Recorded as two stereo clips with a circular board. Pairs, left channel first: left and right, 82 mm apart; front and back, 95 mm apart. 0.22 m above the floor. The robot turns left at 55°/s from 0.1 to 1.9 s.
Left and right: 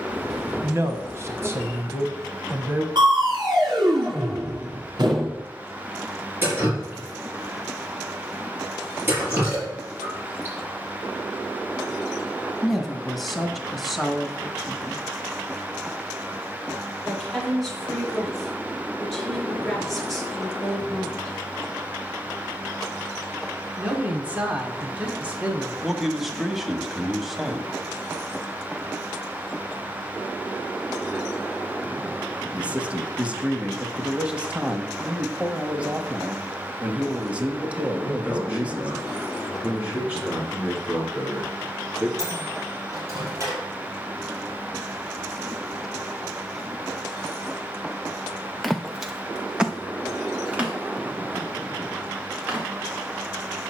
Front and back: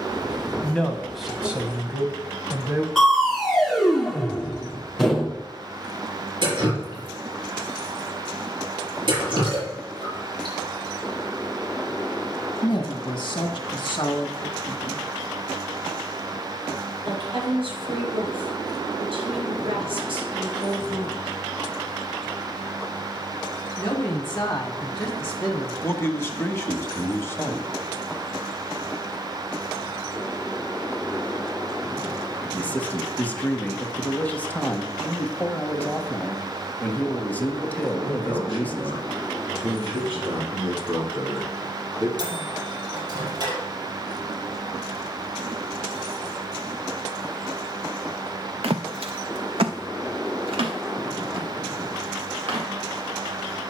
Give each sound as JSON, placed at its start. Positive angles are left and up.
{"t": 0.6, "sound": "a man speaking", "azimuth_deg": -65, "distance_m": 1.1}
{"t": 3.0, "sound": "crushing", "azimuth_deg": -85, "distance_m": 2.5}
{"t": 6.4, "sound": "dripping", "azimuth_deg": -155, "distance_m": 5.5}
{"t": 12.6, "sound": "a woman speaking", "azimuth_deg": 0, "distance_m": 1.3}
{"t": 17.1, "sound": "a woman speaking", "azimuth_deg": 175, "distance_m": 3.0}
{"t": 23.8, "sound": "a woman speaking", "azimuth_deg": -40, "distance_m": 1.4}
{"t": 25.8, "sound": "a man speaking", "azimuth_deg": -5, "distance_m": 1.1}
{"t": 32.5, "sound": "a man speaking", "azimuth_deg": -45, "distance_m": 1.1}
{"t": 38.0, "sound": "a man speaking", "azimuth_deg": -160, "distance_m": 3.5}
{"t": 42.2, "sound": "a microwave", "azimuth_deg": -140, "distance_m": 4.5}
{"t": 48.6, "sound": "footsteps", "azimuth_deg": 180, "distance_m": 0.8}